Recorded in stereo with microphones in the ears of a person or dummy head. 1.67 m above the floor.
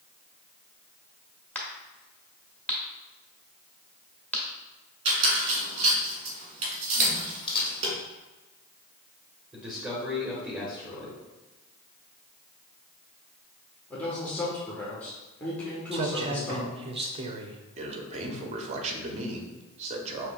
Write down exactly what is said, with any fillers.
The discovery of the asteroid. A dozen steps, perhaps, and he came to a Such had been his theory. It was a painful reflection to me, said Charles.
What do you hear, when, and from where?
1.6 s a crack: 10° left (ahead or behind), 1.1 m
5.0 s a squeak: 35° right (ahead or behind), 1.7 m
7.5 s a camera shutter: 25° left (ahead or behind), 0.9 m
9.5 s a man speaking: 5° right (ahead or behind), 1.4 m
13.9 s a man speaking: 10° left (ahead or behind), 1.2 m
15.9 s a man speaking: 30° right (ahead or behind), 0.5 m
17.8 s a man speaking: 40° right (ahead or behind), 0.8 m